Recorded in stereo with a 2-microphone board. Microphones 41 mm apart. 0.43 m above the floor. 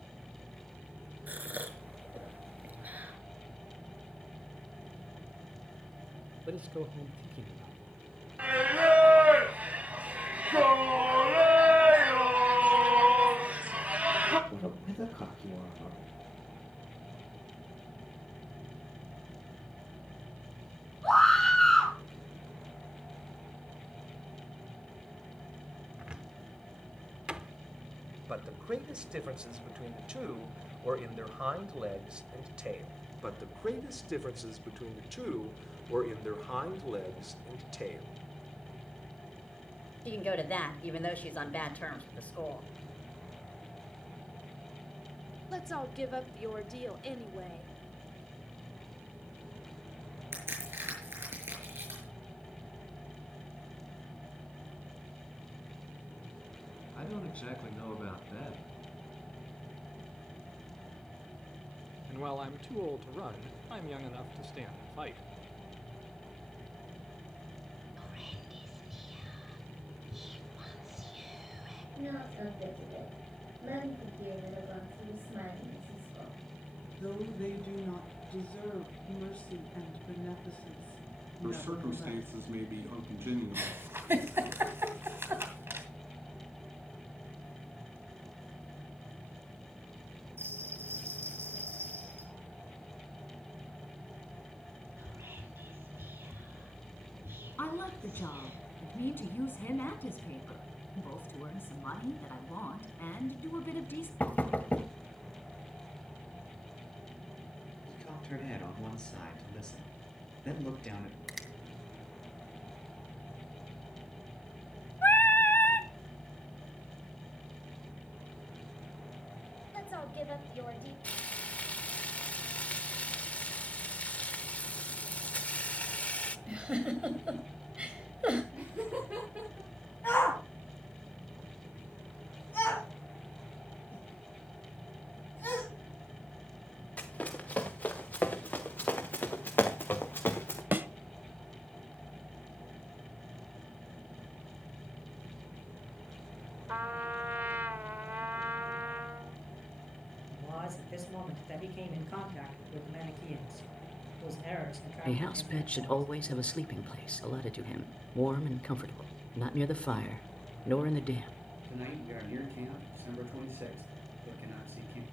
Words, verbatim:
Bariiska waxaan tikina Peter Kaki waa But the greatest differences between the two were in their hind legs and tail. But the greatest differences between the two were in their hind legs and tail. You can go to that, even though she's on bad terms with the school. Let's all give up the ordeal anyway. I don't exactly know about that. And while I'm too old to run, I'm young enough to stand and fight. No, sono piacere. La ripetiere ragazzi di smiling Cisco. Though they do not deserve mercy and beneficence. Their circumstances may be uncongenial. I like the job. Agreed to use him and his paper, both to earn some money that I want and do a bit of decent. She cocked her head on one side to listen, then looked down at Let's all give up the ordeal. At this moment that he came in contact with Manichaeans, whose errors A house pet should always have a sleeping place allotted to him, warm and comfortable, not near the fire, nor in the damp. Tonight we are near camp, December twenty-sixth, but cannot see camp.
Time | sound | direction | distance
1.3 | a gasp | 45° right (ahead or behind) | 3 m
6.5 | a man speaking | 35° right (ahead or behind) | 1.0 m
8.4 | singing | 35° right (ahead or behind) | 1.8 m
14.5 | a man speaking | 20° left (ahead or behind) | 7 m
21.0 | a scream | 10° left (ahead or behind) | 5 m
26.0 | a cupboard door | 20° right (ahead or behind) | 0.5 m
28.3 | a man speaking | 25° right (ahead or behind) | 1.6 m
33.2 | a man speaking | centre (ahead or behind) | 1.4 m
40.0 | a woman speaking | 40° left (ahead or behind) | 1.8 m
45.5 | a woman speaking | 10° left (ahead or behind) | 1.1 m
50.3 | a crack | 70° right (ahead or behind) | 7 m
57.0 | a man speaking | 30° left (ahead or behind) | 3 m
62.1 | a man speaking | 10° right (ahead or behind) | 0.7 m
68.0 | whispering | 5° right (ahead or behind) | 1.7 m
72.0 | a woman speaking | 70° right (ahead or behind) | 7.5 m
77.0 | a woman speaking | 25° left (ahead or behind) | 6 m
81.4 | a man speaking | 75° right (ahead or behind) | 4.5 m
83.5 | a giggle | 70° right (ahead or behind) | 2.5 m
90.4 | a bell | 75° right (ahead or behind) | 6.5 m
95.0 | whispering | 70° right (ahead or behind) | 10 m
97.6 | a woman speaking | 60° left (ahead or behind) | 4 m
104.2 | knocking | 40° left (ahead or behind) | 2 m
107.9 | a man speaking | 15° left (ahead or behind) | 7 m
111.3 | a finger snap | centre (ahead or behind) | 3 m
115.0 | singing | 60° left (ahead or behind) | 1.6 m
119.7 | a woman speaking | 40° left (ahead or behind) | 2.5 m
121.0 | frying | 40° left (ahead or behind) | 0.9 m
126.5 | a giggle | 30° right (ahead or behind) | 3 m
128.5 | laughter | 40° right (ahead or behind) | 8 m
130.0 | a shout | 55° left (ahead or behind) | 3.5 m
137.0 | running footsteps | 35° left (ahead or behind) | 4 m
140.7 | a thud | 55° right (ahead or behind) | 1.0 m
146.7 | a trumpet | 50° right (ahead or behind) | 0.8 m
150.3 | a man speaking | 5° right (ahead or behind) | 7 m
155.1 | a man speaking | 30° left (ahead or behind) | 1.2 m
161.7 | a man speaking | 80° right | 8 m